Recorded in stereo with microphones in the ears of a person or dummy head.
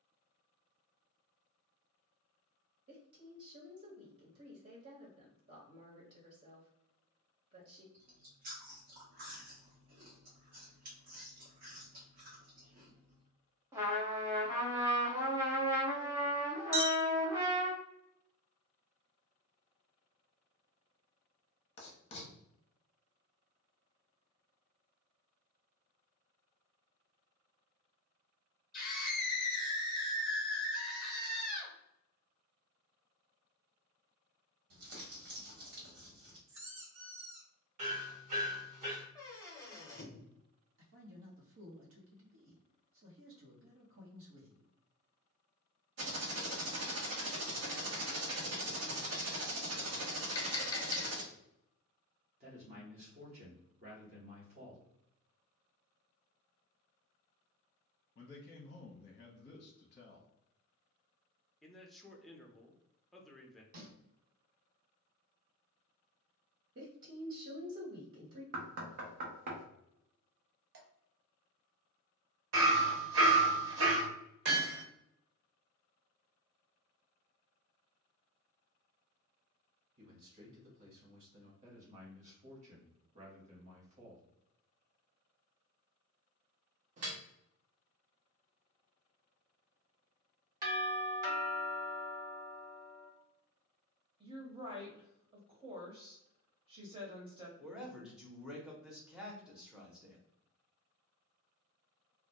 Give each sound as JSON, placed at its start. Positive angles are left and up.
{"t": 2.9, "sound": "a woman speaking", "side_deg": -45, "distance_m": 1.0}
{"t": 7.9, "sound": "chewing", "side_deg": -55, "distance_m": 0.9}
{"t": 13.7, "sound": "a trumpet", "side_deg": -10, "distance_m": 0.6}
{"t": 16.7, "sound": "a clink", "side_deg": -55, "distance_m": 1.3}
{"t": 21.8, "sound": "writing", "side_deg": 35, "distance_m": 0.7}
{"t": 28.7, "sound": "a scream", "side_deg": 5, "distance_m": 0.8}
{"t": 34.7, "sound": "crumpling", "side_deg": -65, "distance_m": 1.2}
{"t": 36.5, "sound": "a squeak", "side_deg": -70, "distance_m": 1.0}
{"t": 37.8, "sound": "hammering", "side_deg": -45, "distance_m": 0.8}
{"t": 39.1, "sound": "a squeak", "side_deg": 20, "distance_m": 0.7}
{"t": 40.8, "sound": "a man speaking", "side_deg": -65, "distance_m": 0.8}
{"t": 46.0, "sound": "typing on a keyboard", "side_deg": -75, "distance_m": 0.8}
{"t": 50.4, "sound": "tapping", "side_deg": 20, "distance_m": 0.8}
{"t": 52.4, "sound": "a man speaking", "side_deg": -30, "distance_m": 0.8}
{"t": 58.1, "sound": "a man speaking", "side_deg": 45, "distance_m": 0.6}
{"t": 61.6, "sound": "a man speaking", "side_deg": 5, "distance_m": 0.5}
{"t": 63.7, "sound": "a snare drum", "side_deg": -60, "distance_m": 1.4}
{"t": 66.8, "sound": "a woman speaking", "side_deg": -45, "distance_m": 0.9}
{"t": 68.5, "sound": "knocking", "side_deg": -55, "distance_m": 0.6}
{"t": 70.7, "sound": "dripping", "side_deg": -60, "distance_m": 0.5}
{"t": 72.5, "sound": "hammering", "side_deg": -75, "distance_m": 1.1}
{"t": 74.5, "sound": "hammering", "side_deg": -60, "distance_m": 1.3}
{"t": 80.0, "sound": "a man speaking", "side_deg": -60, "distance_m": 1.3}
{"t": 81.6, "sound": "a man speaking", "side_deg": -40, "distance_m": 0.9}
{"t": 87.0, "sound": "dripping", "side_deg": -45, "distance_m": 0.7}
{"t": 90.6, "sound": "a doorbell", "side_deg": -15, "distance_m": 1.0}
{"t": 94.2, "sound": "a woman speaking", "side_deg": -25, "distance_m": 0.9}
{"t": 97.6, "sound": "a man speaking", "side_deg": -5, "distance_m": 0.7}